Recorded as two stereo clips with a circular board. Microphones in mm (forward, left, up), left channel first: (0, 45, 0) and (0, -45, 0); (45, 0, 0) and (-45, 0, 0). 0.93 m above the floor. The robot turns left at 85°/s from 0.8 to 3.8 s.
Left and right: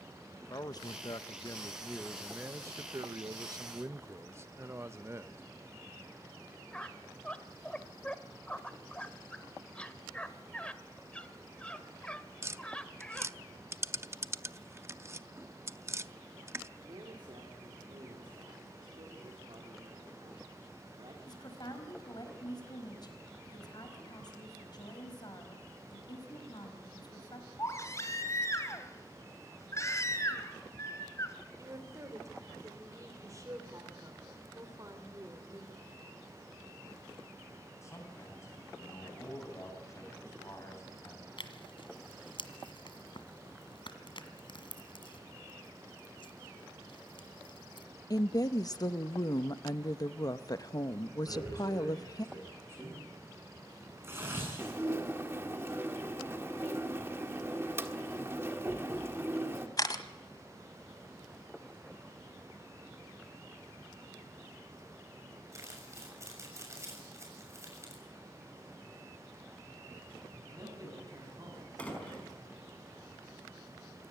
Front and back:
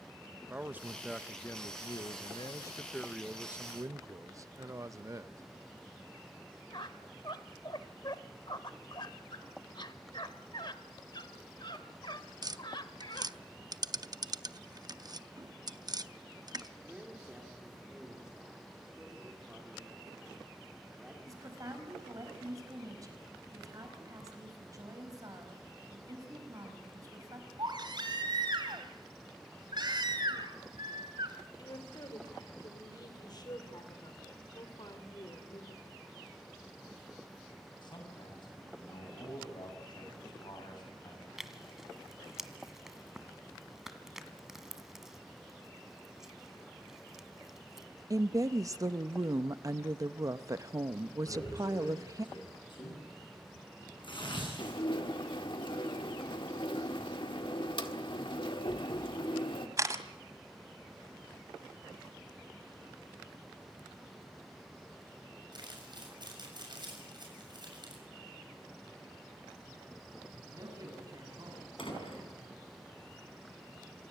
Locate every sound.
0.5 s a man speaking: 115° left, 0.7 m; by 5.4 s 140° right, 0.7 m
6.7 s a squeak: 15° left, 1.1 m
12.4 s tapping: 145° right, 0.6 m
16.8 s a man speaking: 100° right, 3 m
21.3 s a woman speaking: 130° left, 5 m
27.6 s a baby crying: 145° left, 2 m
31.6 s a woman speaking: 40° right, 3.5 m
37.8 s a man speaking: 35° left, 8 m
41.4 s tearing paper: 95° left, 1.8 m
48.1 s a woman speaking: 130° left, 0.8 m
51.2 s tearing paper: 25° right, 9.5 m
54.6 s dishes clattering: 25° right, 1.5 m
59.8 s a camera shutter: 130° left, 1.5 m
65.5 s crumpling: 145° right, 7 m
70.3 s a man speaking: 135° right, 9 m
71.8 s a door slam: 15° left, 5 m